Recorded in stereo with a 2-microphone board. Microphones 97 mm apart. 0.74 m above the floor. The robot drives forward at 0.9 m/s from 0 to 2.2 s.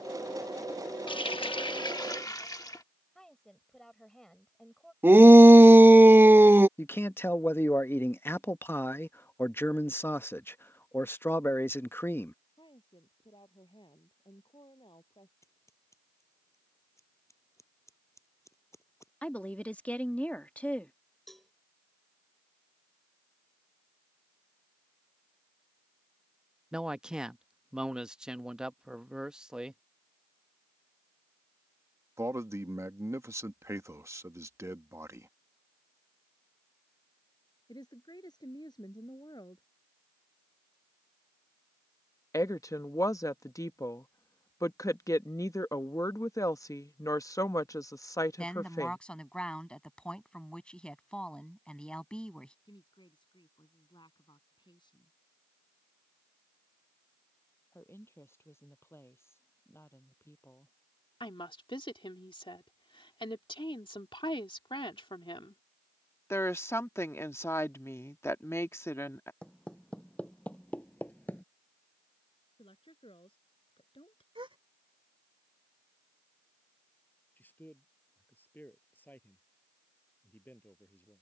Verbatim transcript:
Hyacinth put out her hand and corked. Ooh. You can't tell whether you are eating apple pie or German sausage or strawberries and cream. Hyacinth put out her hand and Coronel pressed. I believe it is getting nearer, too. No, I can't. Mona's chin went up perversely. Thought of the magnificent pathos of his dead body. It is the greatest amusement in the world. Egerton was at the depot, but could get neither a word with Elsie nor so much as a sight then of her face. Then the marks on the ground at the point from which he had fallen, and the L B where he... Jenny's greatest grief was his lack of occupation. Her interest was in the place, not in the people. I must visit him, he said, and obtain some pious grant from him. There is something inside me that makes it an... Select your girls, but don't... She stood like a spirit beside him, and he bent over his work.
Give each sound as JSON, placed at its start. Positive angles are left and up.
{"t": 1.1, "sound": "a running tap", "side_deg": 60}
{"t": 3.1, "sound": "a woman speaking", "side_deg": 5}
{"t": 5.0, "sound": "a shout", "side_deg": -25}
{"t": 6.8, "sound": "a man speaking", "side_deg": 25}
{"t": 12.6, "sound": "a woman speaking", "side_deg": 60}
{"t": 15.4, "sound": "scissors", "side_deg": 35}
{"t": 19.2, "sound": "a woman speaking", "side_deg": 15}
{"t": 21.3, "sound": "a cowbell", "side_deg": 5}
{"t": 26.7, "sound": "a man speaking", "side_deg": -10}
{"t": 32.2, "sound": "a man speaking", "side_deg": -30}
{"t": 37.7, "sound": "a woman speaking", "side_deg": 50}
{"t": 42.3, "sound": "a woman speaking", "side_deg": 35}
{"t": 48.4, "sound": "a woman speaking", "side_deg": 10}
{"t": 52.6, "sound": "a woman speaking", "side_deg": 55}
{"t": 57.7, "sound": "a woman speaking", "side_deg": 25}
{"t": 61.2, "sound": "a woman speaking", "side_deg": 65}
{"t": 66.3, "sound": "a woman speaking", "side_deg": 25}
{"t": 69.4, "sound": "footsteps", "side_deg": 10}
{"t": 72.6, "sound": "a woman speaking", "side_deg": 70}
{"t": 74.3, "sound": "a gasp", "side_deg": -70}
{"t": 77.4, "sound": "a man speaking", "side_deg": 20}